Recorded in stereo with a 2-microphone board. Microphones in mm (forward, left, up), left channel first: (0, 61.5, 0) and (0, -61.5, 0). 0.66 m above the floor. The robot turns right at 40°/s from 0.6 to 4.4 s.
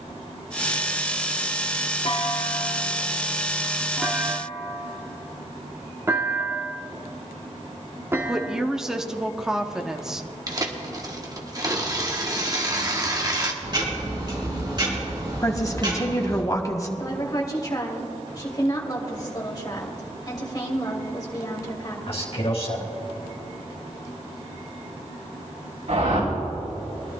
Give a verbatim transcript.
Put irresistible confidence. Princess continued her walk in. However hard she tried, she could not love this little child, and to feign love was beyond her power. Asquerosa.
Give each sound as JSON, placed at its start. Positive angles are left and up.
{"t": 2.0, "sound": "a clunk", "side_deg": 50, "distance_m": 1.4}
{"t": 8.3, "sound": "a woman speaking", "side_deg": -5, "distance_m": 0.9}
{"t": 10.5, "sound": "tearing paper", "side_deg": -30, "distance_m": 1.4}
{"t": 13.6, "sound": "ticking", "side_deg": -40, "distance_m": 4.0}
{"t": 15.4, "sound": "a woman speaking", "side_deg": 25, "distance_m": 1.4}
{"t": 17.0, "sound": "a woman speaking", "side_deg": 30, "distance_m": 3.0}
{"t": 22.1, "sound": "a man speaking", "side_deg": 55, "distance_m": 3.0}
{"t": 25.9, "sound": "a whoosh", "side_deg": -75, "distance_m": 4.0}